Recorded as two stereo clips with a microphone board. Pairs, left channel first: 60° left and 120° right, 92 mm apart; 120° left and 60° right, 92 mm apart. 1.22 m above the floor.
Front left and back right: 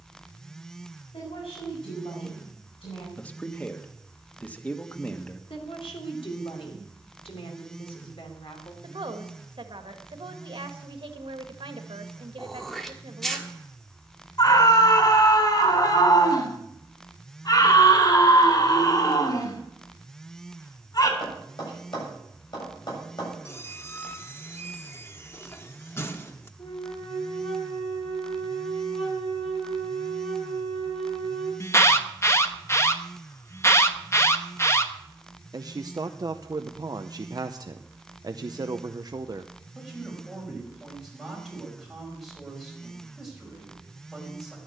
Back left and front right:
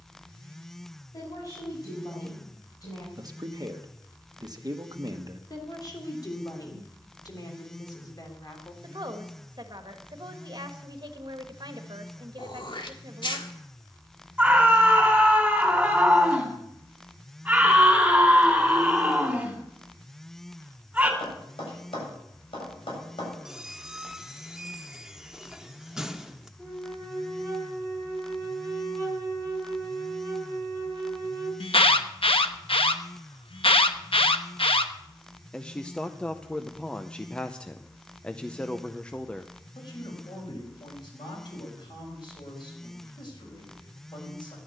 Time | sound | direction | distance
1.1 | a woman speaking | 80° left | 6.5 m
3.2 | a man speaking | 15° right | 1.2 m
5.5 | a woman speaking | 75° left | 3.5 m
8.8 | a woman speaking | 100° right | 1.7 m
12.4 | throat clearing | 145° left | 1.5 m
14.4 | a scream | 20° left | 4 m
21.2 | tapping | 100° left | 7.5 m
23.4 | a squeak | 20° left | 0.8 m
26.6 | a flute | 55° left | 3.5 m
31.6 | an alarm | 120° left | 0.9 m
35.5 | a man speaking | 160° right | 0.6 m
39.8 | a man speaking | 150° left | 6 m